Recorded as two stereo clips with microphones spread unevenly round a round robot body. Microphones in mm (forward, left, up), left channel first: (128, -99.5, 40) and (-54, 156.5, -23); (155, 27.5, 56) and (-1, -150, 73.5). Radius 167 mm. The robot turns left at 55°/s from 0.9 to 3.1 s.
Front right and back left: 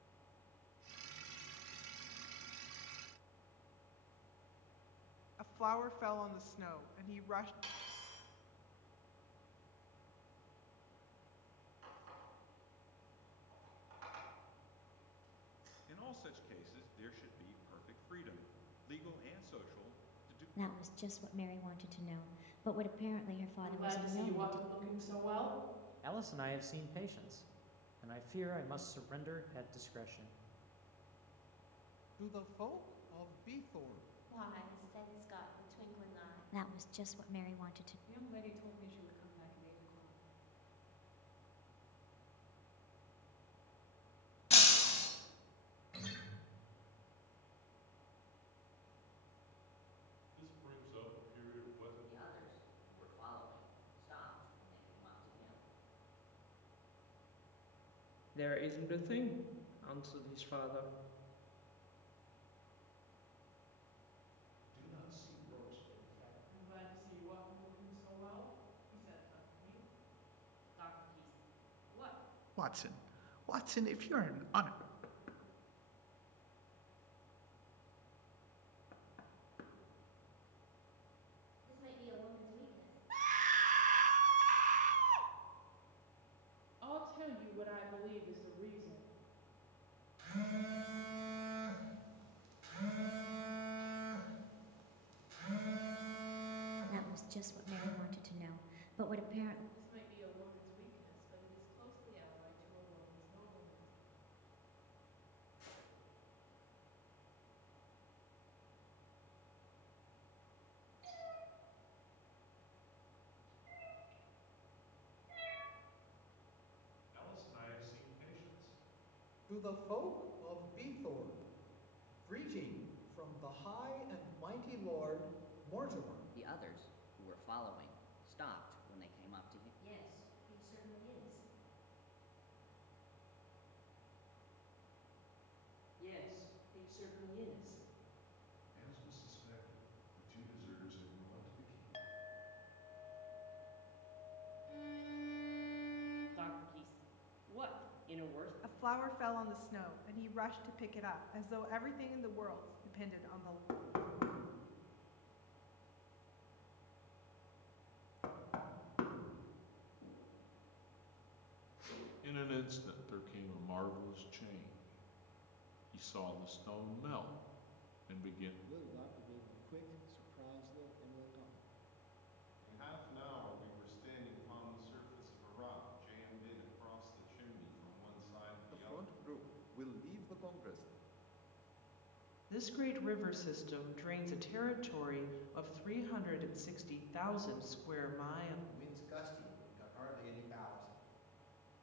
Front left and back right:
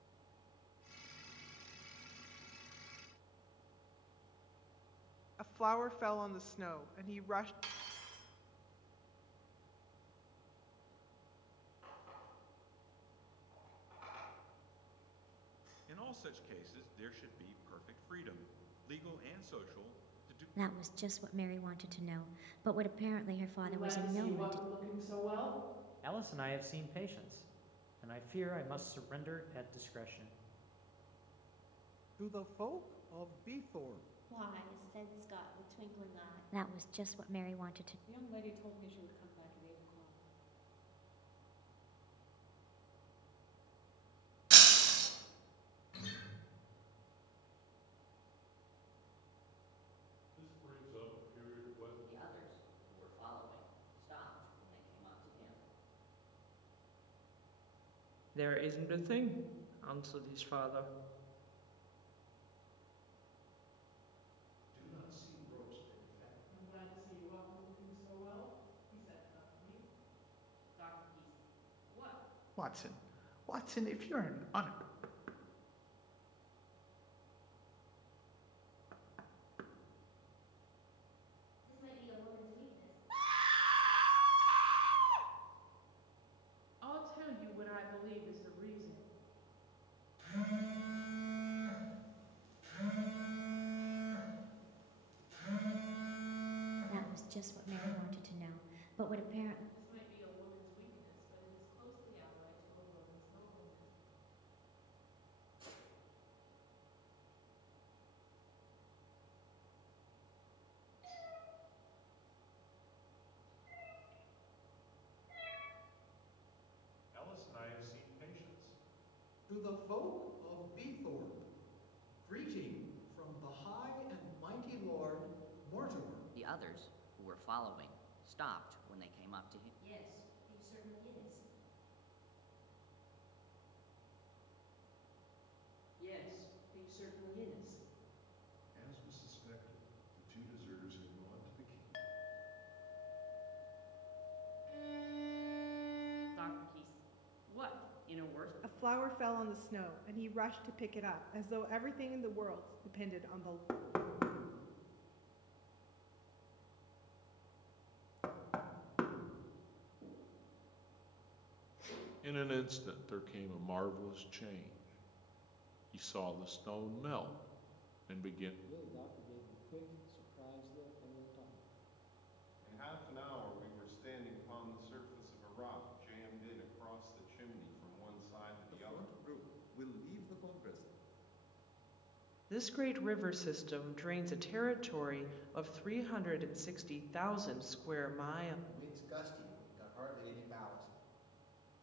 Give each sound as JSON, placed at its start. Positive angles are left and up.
{"t": 5.4, "sound": "a woman speaking", "azimuth_deg": -35, "distance_m": 0.7}
{"t": 7.6, "sound": "cutlery clinking", "azimuth_deg": -160, "distance_m": 1.5}
{"t": 11.8, "sound": "a running tap", "azimuth_deg": 140, "distance_m": 7.0}
{"t": 15.9, "sound": "a man speaking", "azimuth_deg": -115, "distance_m": 1.0}
{"t": 20.6, "sound": "a woman speaking", "azimuth_deg": -130, "distance_m": 0.5}
{"t": 23.6, "sound": "a woman speaking", "azimuth_deg": 135, "distance_m": 2.0}
{"t": 26.0, "sound": "a man speaking", "azimuth_deg": 150, "distance_m": 0.7}
{"t": 32.2, "sound": "a woman speaking", "azimuth_deg": -50, "distance_m": 0.6}
{"t": 34.3, "sound": "a woman speaking", "azimuth_deg": -70, "distance_m": 2.0}
{"t": 36.5, "sound": "a woman speaking", "azimuth_deg": -45, "distance_m": 0.6}
{"t": 38.1, "sound": "a woman speaking", "azimuth_deg": -15, "distance_m": 2.5}
{"t": 44.5, "sound": "breaking glass", "azimuth_deg": -125, "distance_m": 1.3}
{"t": 45.9, "sound": "a guitar", "azimuth_deg": 35, "distance_m": 2.5}
{"t": 50.4, "sound": "a man speaking", "azimuth_deg": 130, "distance_m": 3.0}
{"t": 52.0, "sound": "a man speaking", "azimuth_deg": -70, "distance_m": 5.0}
{"t": 58.4, "sound": "a woman speaking", "azimuth_deg": -120, "distance_m": 0.9}
{"t": 64.6, "sound": "a man speaking", "azimuth_deg": -170, "distance_m": 5.0}
{"t": 66.5, "sound": "a woman speaking", "azimuth_deg": 115, "distance_m": 6.0}
{"t": 70.8, "sound": "a man speaking", "azimuth_deg": 165, "distance_m": 2.5}
{"t": 72.6, "sound": "a man speaking", "azimuth_deg": 135, "distance_m": 0.6}
{"t": 74.8, "sound": "knocking", "azimuth_deg": -120, "distance_m": 1.0}
{"t": 81.7, "sound": "a woman speaking", "azimuth_deg": 75, "distance_m": 6.0}
{"t": 83.1, "sound": "a scream", "azimuth_deg": 165, "distance_m": 0.7}
{"t": 86.8, "sound": "a woman speaking", "azimuth_deg": -165, "distance_m": 1.2}
{"t": 90.2, "sound": "a phone buzzing", "azimuth_deg": 160, "distance_m": 2.5}
{"t": 96.9, "sound": "a woman speaking", "azimuth_deg": 170, "distance_m": 0.9}
{"t": 99.7, "sound": "a woman speaking", "azimuth_deg": 65, "distance_m": 4.5}
{"t": 105.6, "sound": "a gunshot", "azimuth_deg": -60, "distance_m": 7.0}
{"t": 111.0, "sound": "a cat meowing", "azimuth_deg": 170, "distance_m": 4.5}
{"t": 117.1, "sound": "a man speaking", "azimuth_deg": -35, "distance_m": 7.0}
{"t": 119.5, "sound": "a woman speaking", "azimuth_deg": 30, "distance_m": 2.5}
{"t": 126.3, "sound": "a man speaking", "azimuth_deg": -125, "distance_m": 0.7}
{"t": 129.8, "sound": "a woman speaking", "azimuth_deg": -120, "distance_m": 5.5}
{"t": 136.0, "sound": "a woman speaking", "azimuth_deg": 10, "distance_m": 2.5}
{"t": 138.7, "sound": "a man speaking", "azimuth_deg": -105, "distance_m": 7.5}
{"t": 141.9, "sound": "a clink", "azimuth_deg": 20, "distance_m": 1.0}
{"t": 144.7, "sound": "a violin", "azimuth_deg": -120, "distance_m": 3.5}
{"t": 146.4, "sound": "a man speaking", "azimuth_deg": -165, "distance_m": 1.3}
{"t": 148.6, "sound": "a woman speaking", "azimuth_deg": -70, "distance_m": 0.7}
{"t": 153.7, "sound": "knocking", "azimuth_deg": -35, "distance_m": 1.4}
{"t": 160.0, "sound": "footsteps", "azimuth_deg": -85, "distance_m": 1.9}
{"t": 162.2, "sound": "a man speaking", "azimuth_deg": -40, "distance_m": 1.0}
{"t": 168.6, "sound": "a man speaking", "azimuth_deg": 105, "distance_m": 1.3}
{"t": 172.6, "sound": "a man speaking", "azimuth_deg": -35, "distance_m": 4.5}
{"t": 178.7, "sound": "a man speaking", "azimuth_deg": 50, "distance_m": 1.5}
{"t": 182.5, "sound": "a woman speaking", "azimuth_deg": -40, "distance_m": 1.4}
{"t": 188.7, "sound": "a man speaking", "azimuth_deg": -60, "distance_m": 5.0}